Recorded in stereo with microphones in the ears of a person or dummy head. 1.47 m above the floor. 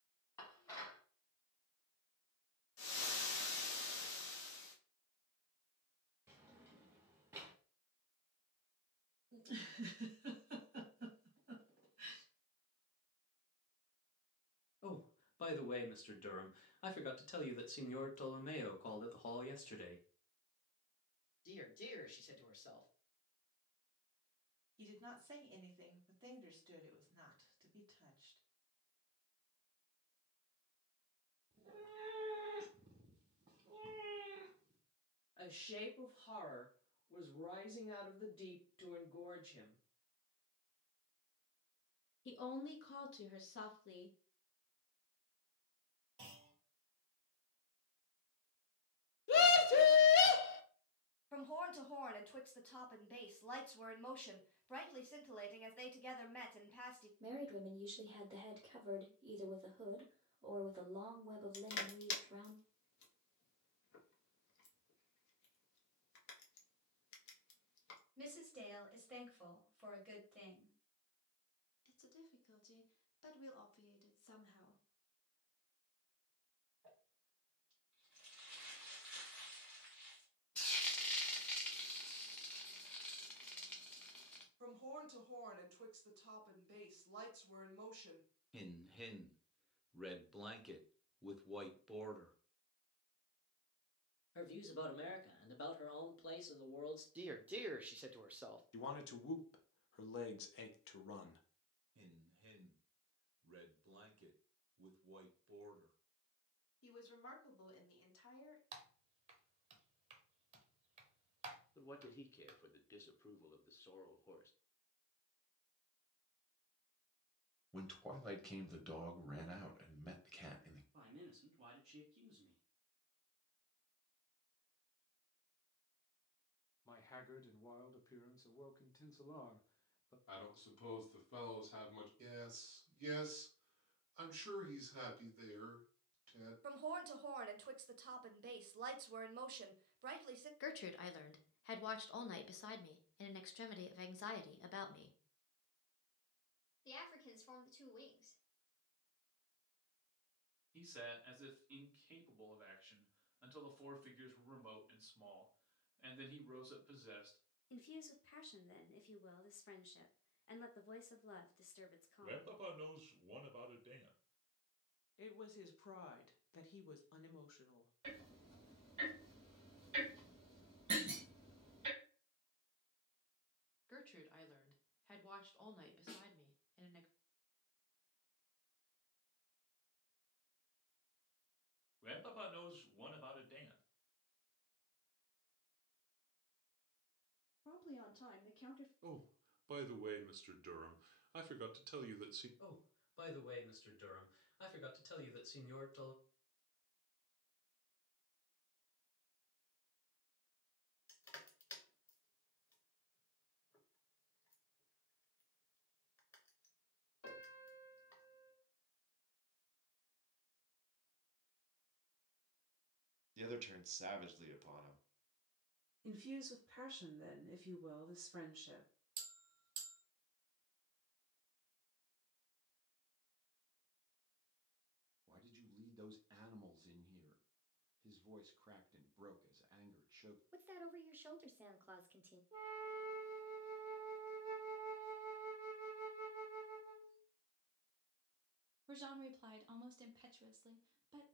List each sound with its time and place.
0.4 s dishes clattering: 15° left (ahead or behind), 1.5 m
2.8 s frying: 70° left (ahead or behind), 0.8 m
6.3 s a drawer: 15° right (ahead or behind), 0.7 m
9.3 s a giggle: 55° right (ahead or behind), 1.9 m
14.8 s a man speaking: 40° left (ahead or behind), 0.7 m
21.4 s a man speaking: 50° left (ahead or behind), 1.3 m
24.8 s a woman speaking: 25° right (ahead or behind), 1.6 m
31.5 s a cat meowing: 30° right (ahead or behind), 0.7 m
35.4 s a woman speaking: 25° left (ahead or behind), 0.9 m
42.2 s a woman speaking: 65° left (ahead or behind), 1.0 m
46.2 s a clunk: 35° right (ahead or behind), 1.9 m
49.3 s a scream: 65° left (ahead or behind), 0.7 m
51.3 s a woman speaking: 10° left (ahead or behind), 1.1 m
57.2 s a woman speaking: 25° right (ahead or behind), 1.7 m
61.5 s crushing: 65° left (ahead or behind), 0.9 m
68.2 s a woman speaking: 10° right (ahead or behind), 1.8 m
71.8 s a woman speaking: 70° left (ahead or behind), 0.9 m
76.8 s crumpling: 10° right (ahead or behind), 2 m
80.5 s frying: 10° left (ahead or behind), 0.7 m
84.6 s a woman speaking: 60° right (ahead or behind), 1.3 m
88.5 s a man speaking: centre (ahead or behind), 0.7 m
94.3 s a man speaking: 75° left (ahead or behind), 1.1 m
97.2 s a man speaking: 10° right (ahead or behind), 0.5 m
98.7 s a man speaking: 65° left (ahead or behind), 0.8 m
102.0 s a man speaking: 70° right (ahead or behind), 0.9 m
106.8 s a woman speaking: 85° left, 1.2 m
108.7 s typing on a keyboard: 35° right (ahead or behind), 0.6 m
111.8 s a man speaking: 15° left (ahead or behind), 0.7 m
117.7 s a man speaking: centre (ahead or behind), 0.8 m
120.9 s a man speaking: 35° right (ahead or behind), 0.8 m
126.8 s a man speaking: 15° left (ahead or behind), 0.6 m
130.3 s a man speaking: 85° left, 1.2 m
132.2 s a man speaking: 50° right (ahead or behind), 1.7 m
136.6 s a woman speaking: 55° right (ahead or behind), 0.7 m
140.6 s a woman speaking: 60° left (ahead or behind), 0.6 m
146.8 s a woman speaking: 20° left (ahead or behind), 1.1 m
150.7 s a man speaking: 10° right (ahead or behind), 1.4 m
157.7 s a woman speaking: 55° left (ahead or behind), 0.7 m
162.2 s a man speaking: 25° right (ahead or behind), 0.6 m
165.2 s a woman speaking: 60° left (ahead or behind), 0.7 m
168.0 s ticking: 35° right (ahead or behind), 1.8 m
170.9 s a clunk: 10° right (ahead or behind), 0.6 m
173.9 s a woman speaking: 5° left (ahead or behind), 0.7 m
176.1 s a snare drum: 50° left (ahead or behind), 1.3 m
182.0 s a man speaking: centre (ahead or behind), 1.1 m
187.7 s a woman speaking: 30° left (ahead or behind), 0.5 m
189.0 s a man speaking: 50° right (ahead or behind), 0.5 m
192.6 s a man speaking: 75° left (ahead or behind), 1.6 m
201.1 s crushing: 15° left (ahead or behind), 0.9 m
207.2 s a piano: 80° left, 1.3 m
213.4 s a man speaking: 40° right (ahead or behind), 0.7 m
216.0 s a woman speaking: 65° right (ahead or behind), 1.1 m
219.2 s a bell: 30° right (ahead or behind), 0.6 m
225.3 s a man speaking: 20° right (ahead or behind), 0.5 m
230.5 s a woman speaking: 10° right (ahead or behind), 0.5 m
232.5 s a flute: 20° right (ahead or behind), 0.6 m
238.9 s a woman speaking: 25° right (ahead or behind), 0.7 m